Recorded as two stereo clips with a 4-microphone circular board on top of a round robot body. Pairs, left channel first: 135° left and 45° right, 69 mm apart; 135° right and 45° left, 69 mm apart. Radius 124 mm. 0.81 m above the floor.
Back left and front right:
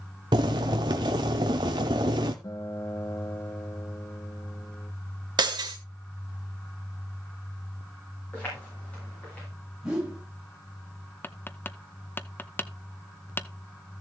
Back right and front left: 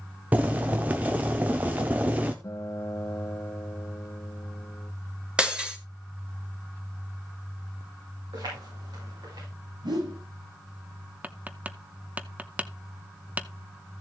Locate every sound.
0.3 s boiling: 25° right, 0.5 m
2.4 s a guitar: 175° left, 1.1 m
5.4 s breaking glass: 35° right, 1.8 m
8.3 s footsteps: 70° left, 7.5 m; by 9.5 s 65° left, 9 m
9.8 s a whoosh: 40° left, 5.5 m
11.2 s tapping: 95° left, 0.9 m